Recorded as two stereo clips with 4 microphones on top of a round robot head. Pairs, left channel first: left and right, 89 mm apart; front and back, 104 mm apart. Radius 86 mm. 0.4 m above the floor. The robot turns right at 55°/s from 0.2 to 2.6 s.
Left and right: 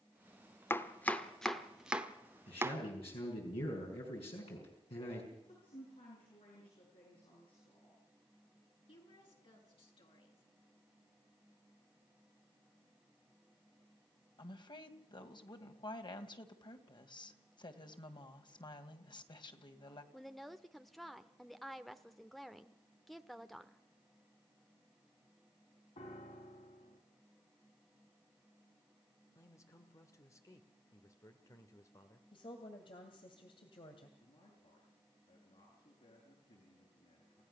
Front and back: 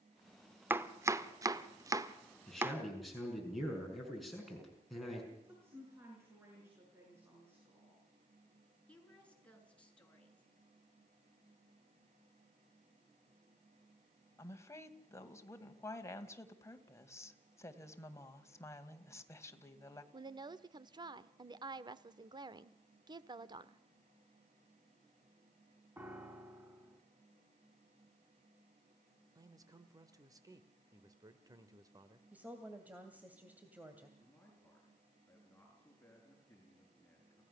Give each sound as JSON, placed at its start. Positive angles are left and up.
{"t": 0.7, "sound": "chopping", "azimuth_deg": 130, "distance_m": 1.3}
{"t": 2.5, "sound": "a man speaking", "azimuth_deg": 85, "distance_m": 6.0}
{"t": 5.3, "sound": "a woman speaking", "azimuth_deg": 115, "distance_m": 8.0}
{"t": 8.9, "sound": "a woman speaking", "azimuth_deg": 80, "distance_m": 7.5}
{"t": 14.4, "sound": "a woman speaking", "azimuth_deg": 65, "distance_m": 2.5}
{"t": 20.1, "sound": "a woman speaking", "azimuth_deg": 180, "distance_m": 1.0}
{"t": 26.0, "sound": "a piano", "azimuth_deg": 110, "distance_m": 3.0}
{"t": 29.4, "sound": "a man speaking", "azimuth_deg": 135, "distance_m": 1.5}
{"t": 32.3, "sound": "a woman speaking", "azimuth_deg": 110, "distance_m": 2.5}
{"t": 34.2, "sound": "a man speaking", "azimuth_deg": 75, "distance_m": 6.0}